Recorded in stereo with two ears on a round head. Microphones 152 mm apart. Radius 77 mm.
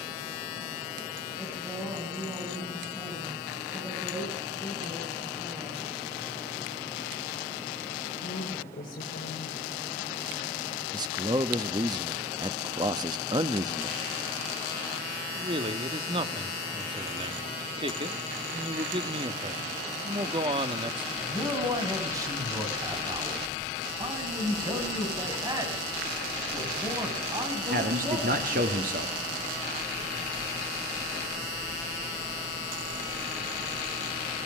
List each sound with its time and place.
1.4 s a woman speaking: 15° right (ahead or behind), 5.5 m
8.2 s a woman speaking: 60° left (ahead or behind), 3 m
10.9 s a man speaking: 25° right (ahead or behind), 0.7 m
15.3 s a man speaking: 35° right (ahead or behind), 1.2 m
21.2 s a man speaking: 20° right (ahead or behind), 5 m
27.7 s a man speaking: 60° right (ahead or behind), 1.9 m